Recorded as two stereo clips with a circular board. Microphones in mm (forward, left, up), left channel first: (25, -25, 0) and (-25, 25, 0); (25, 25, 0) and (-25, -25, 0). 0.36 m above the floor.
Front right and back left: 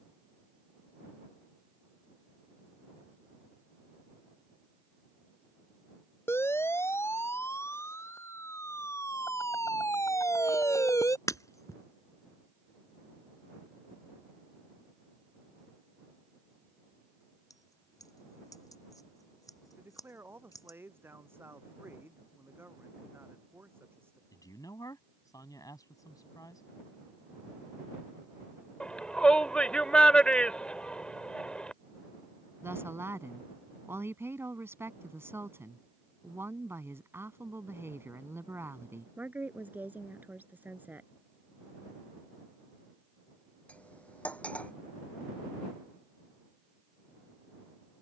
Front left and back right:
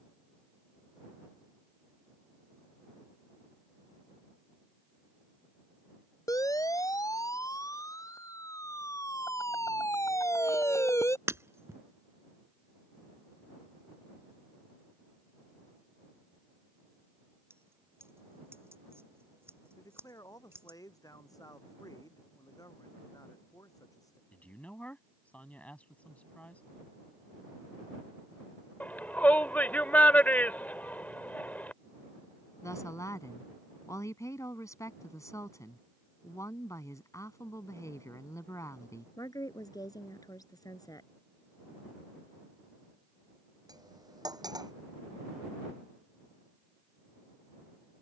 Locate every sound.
6.3 s a siren: 10° left; by 11.2 s straight ahead
11.3 s breaking glass: 85° right
17.5 s keys jangling: 80° right
19.8 s a man speaking: 80° left
24.3 s a man speaking: 25° right
28.8 s a shout: 15° left
32.6 s a woman speaking: 85° left
39.2 s a woman speaking: 70° left
43.7 s cutlery clinking: 115° right